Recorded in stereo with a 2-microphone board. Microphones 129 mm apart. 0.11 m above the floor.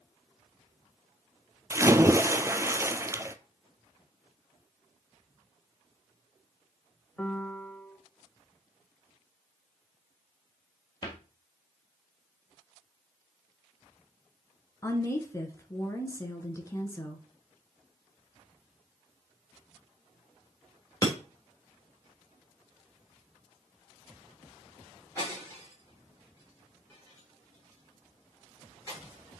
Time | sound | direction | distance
1.7 | a splash | 20° right (ahead or behind) | 0.5 m
7.2 | a piano | 10° left (ahead or behind) | 0.7 m
11.0 | a cupboard door | 30° left (ahead or behind) | 1.5 m
14.8 | a woman speaking | 25° left (ahead or behind) | 1.2 m
21.0 | breaking glass | 30° left (ahead or behind) | 4 m
25.2 | breaking glass | 20° left (ahead or behind) | 4.5 m